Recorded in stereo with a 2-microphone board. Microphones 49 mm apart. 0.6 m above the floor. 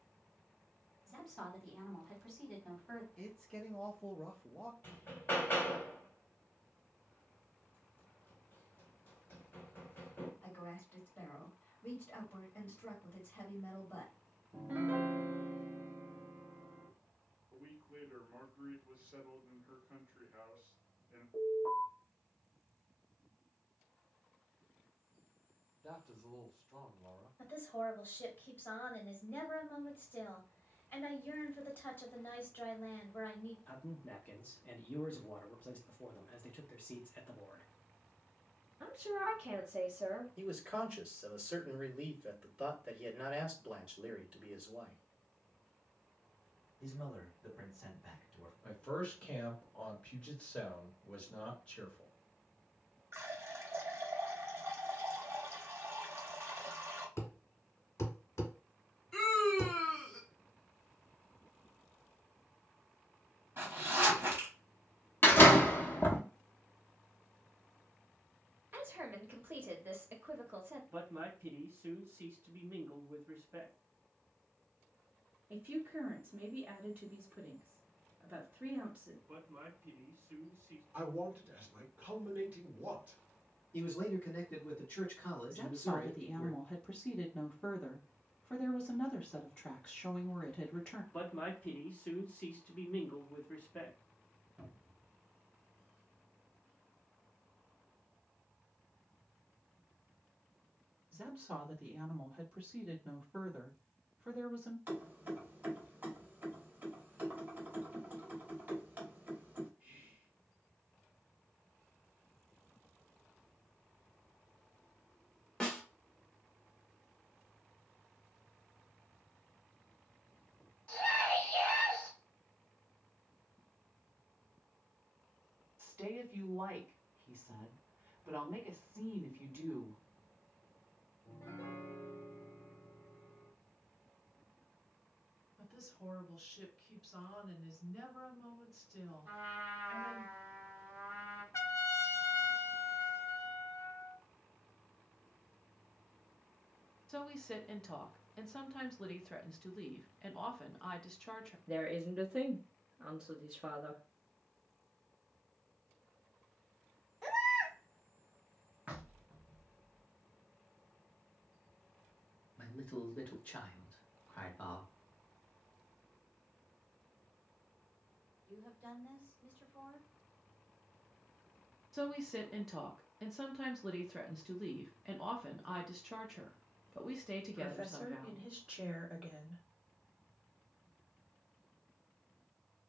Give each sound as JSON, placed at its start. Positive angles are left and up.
{"t": 1.1, "sound": "a woman speaking", "side_deg": 0, "distance_m": 1.9}
{"t": 3.2, "sound": "a man speaking", "side_deg": 15, "distance_m": 0.6}
{"t": 4.8, "sound": "hammering", "side_deg": 40, "distance_m": 1.1}
{"t": 10.4, "sound": "a woman speaking", "side_deg": 30, "distance_m": 1.3}
{"t": 14.5, "sound": "a piano", "side_deg": -35, "distance_m": 0.5}
{"t": 17.5, "sound": "a man speaking", "side_deg": -25, "distance_m": 1.4}
{"t": 21.3, "sound": "an alarm", "side_deg": 20, "distance_m": 1.5}
{"t": 25.8, "sound": "a man speaking", "side_deg": 0, "distance_m": 2.0}
{"t": 27.4, "sound": "a woman speaking", "side_deg": 45, "distance_m": 1.4}
{"t": 33.7, "sound": "a man speaking", "side_deg": 30, "distance_m": 0.6}
{"t": 38.8, "sound": "a woman speaking", "side_deg": -25, "distance_m": 0.7}
{"t": 40.4, "sound": "a man speaking", "side_deg": -15, "distance_m": 1.6}
{"t": 46.8, "sound": "a man speaking", "side_deg": 0, "distance_m": 2.0}
{"t": 48.6, "sound": "a man speaking", "side_deg": 20, "distance_m": 1.3}
{"t": 53.1, "sound": "a running tap", "side_deg": -60, "distance_m": 0.7}
{"t": 57.2, "sound": "a thud", "side_deg": 80, "distance_m": 1.2}
{"t": 59.1, "sound": "a scream", "side_deg": 10, "distance_m": 1.1}
{"t": 63.6, "sound": "a zipper", "side_deg": -45, "distance_m": 1.0}
{"t": 65.2, "sound": "a door slam", "side_deg": 45, "distance_m": 0.8}
{"t": 68.7, "sound": "a woman speaking", "side_deg": -45, "distance_m": 0.8}
{"t": 70.9, "sound": "a man speaking", "side_deg": -50, "distance_m": 1.2}
{"t": 75.5, "sound": "a woman speaking", "side_deg": -30, "distance_m": 0.8}
{"t": 79.3, "sound": "a man speaking", "side_deg": -50, "distance_m": 1.7}
{"t": 80.9, "sound": "a man speaking", "side_deg": -35, "distance_m": 1.4}
{"t": 83.7, "sound": "a man speaking", "side_deg": 30, "distance_m": 1.5}
{"t": 85.5, "sound": "a woman speaking", "side_deg": 15, "distance_m": 0.7}
{"t": 91.1, "sound": "a man speaking", "side_deg": 25, "distance_m": 1.1}
{"t": 94.6, "sound": "a cupboard door", "side_deg": -20, "distance_m": 1.0}
{"t": 101.1, "sound": "a woman speaking", "side_deg": -30, "distance_m": 1.1}
{"t": 104.9, "sound": "keys jangling", "side_deg": -35, "distance_m": 0.8}
{"t": 109.8, "sound": "whispering", "side_deg": -30, "distance_m": 1.2}
{"t": 115.6, "sound": "a snare drum", "side_deg": 10, "distance_m": 1.2}
{"t": 120.9, "sound": "a scream", "side_deg": 20, "distance_m": 0.7}
{"t": 125.8, "sound": "a woman speaking", "side_deg": -40, "distance_m": 1.7}
{"t": 131.2, "sound": "a piano", "side_deg": 70, "distance_m": 1.0}
{"t": 135.6, "sound": "a woman speaking", "side_deg": 0, "distance_m": 2.0}
{"t": 139.2, "sound": "a trumpet", "side_deg": -35, "distance_m": 1.5}
{"t": 141.5, "sound": "a trumpet", "side_deg": 75, "distance_m": 0.5}
{"t": 147.1, "sound": "a woman speaking", "side_deg": 10, "distance_m": 0.6}
{"t": 151.7, "sound": "a woman speaking", "side_deg": -15, "distance_m": 0.5}
{"t": 157.2, "sound": "a baby crying", "side_deg": -5, "distance_m": 1.4}
{"t": 158.9, "sound": "knocking", "side_deg": -30, "distance_m": 0.7}
{"t": 162.6, "sound": "a man speaking", "side_deg": 25, "distance_m": 0.9}
{"t": 168.4, "sound": "a woman speaking", "side_deg": -25, "distance_m": 1.6}
{"t": 171.9, "sound": "a woman speaking", "side_deg": -5, "distance_m": 0.6}
{"t": 177.5, "sound": "a woman speaking", "side_deg": -20, "distance_m": 1.5}